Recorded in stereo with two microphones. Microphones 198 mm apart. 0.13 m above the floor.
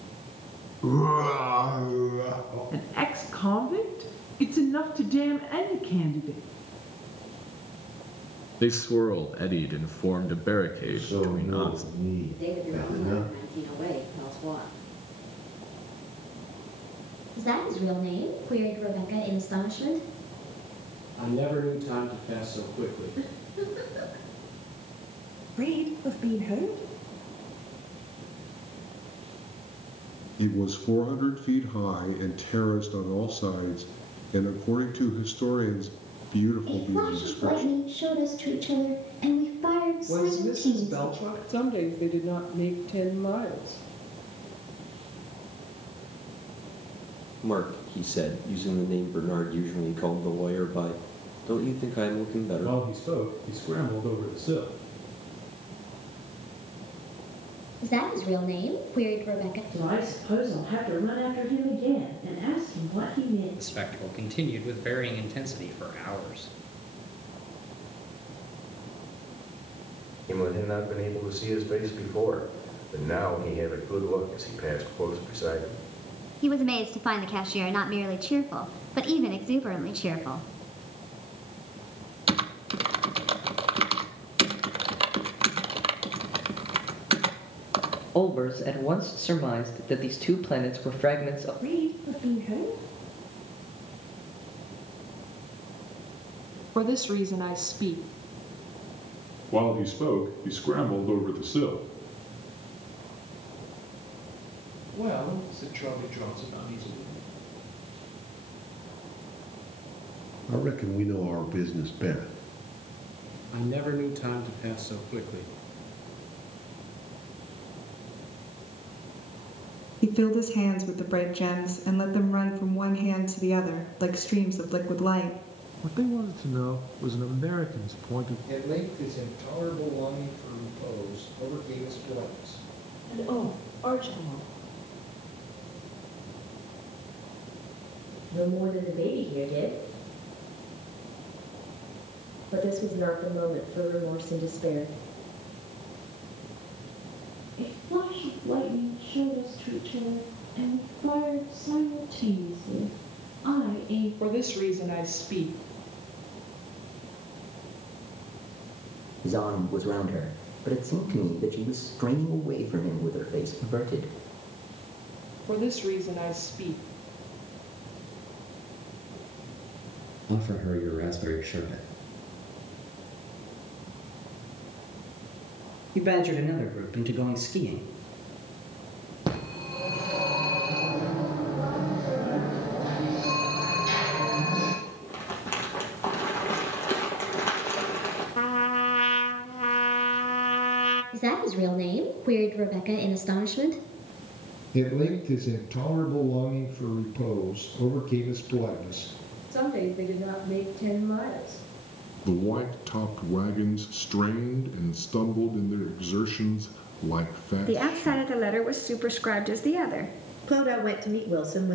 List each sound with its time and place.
0.8 s laughter: 20° left (ahead or behind), 1.2 m; by 2.6 s 50° right (ahead or behind), 1.7 m
2.7 s a woman speaking: 10° left (ahead or behind), 1.4 m
8.6 s a man speaking: 15° left (ahead or behind), 1.2 m
10.8 s a man speaking: 70° right (ahead or behind), 5 m
12.3 s a woman speaking: 50° right (ahead or behind), 7.5 m
17.4 s a woman speaking: 80° right, 7.5 m
21.2 s a man speaking: 55° right (ahead or behind), 5 m
23.2 s a giggle: 70° right (ahead or behind), 4.5 m
25.6 s a woman speaking: 15° right (ahead or behind), 3 m
30.4 s a man speaking: 30° left (ahead or behind), 1.5 m
36.7 s a woman speaking: 35° right (ahead or behind), 8.5 m
40.1 s a woman speaking: 75° right (ahead or behind), 4.5 m
41.5 s a woman speaking: 30° left (ahead or behind), 2.5 m
47.4 s a man speaking: 10° left (ahead or behind), 3 m
52.6 s a man speaking: 25° right (ahead or behind), 3 m
57.8 s a woman speaking: 45° left (ahead or behind), 2.5 m
59.7 s a woman speaking: 55° right (ahead or behind), 4 m
63.6 s a man speaking: centre (ahead or behind), 2.5 m
70.3 s a man speaking: 5° right (ahead or behind), 6.5 m
76.4 s a woman speaking: 5° right (ahead or behind), 1.2 m
82.3 s typing on a keyboard: 30° right (ahead or behind), 0.6 m
88.2 s a man speaking: 5° left (ahead or behind), 2.5 m
91.6 s a woman speaking: 45° right (ahead or behind), 2.5 m
96.8 s a woman speaking: 20° right (ahead or behind), 1.4 m
99.5 s a man speaking: 5° right (ahead or behind), 4.5 m
104.9 s a woman speaking: 50° right (ahead or behind), 7.5 m
110.5 s a man speaking: 5° right (ahead or behind), 2.5 m
113.5 s a man speaking: 50° right (ahead or behind), 2.5 m
120.0 s a woman speaking: 30° left (ahead or behind), 1.8 m
125.8 s a man speaking: 20° right (ahead or behind), 1.1 m
128.5 s a man speaking: 65° right (ahead or behind), 7 m
133.1 s a woman speaking: 25° left (ahead or behind), 3.5 m
138.3 s a woman speaking: 55° right (ahead or behind), 5.5 m
142.5 s a woman speaking: 70° right (ahead or behind), 4 m
147.6 s a woman speaking: 70° right (ahead or behind), 3.5 m
154.2 s a woman speaking: 50° right (ahead or behind), 3.5 m
159.2 s a man speaking: 15° right (ahead or behind), 3.5 m
165.5 s a woman speaking: 30° right (ahead or behind), 3 m
170.3 s a man speaking: 65° right (ahead or behind), 2.5 m
175.9 s a man speaking: 55° right (ahead or behind), 3 m
179.3 s a phone ringing: 25° right (ahead or behind), 4 m
184.8 s a rattle: 10° left (ahead or behind), 2.5 m
188.4 s a trumpet: 35° left (ahead or behind), 0.7 m
191.1 s a woman speaking: 50° right (ahead or behind), 2.5 m
194.7 s a man speaking: 40° left (ahead or behind), 3 m
199.5 s a woman speaking: 70° right (ahead or behind), 6 m
202.2 s a man speaking: 30° left (ahead or behind), 1.1 m
207.7 s a woman speaking: 10° right (ahead or behind), 1.7 m
210.5 s a woman speaking: 65° right (ahead or behind), 2.5 m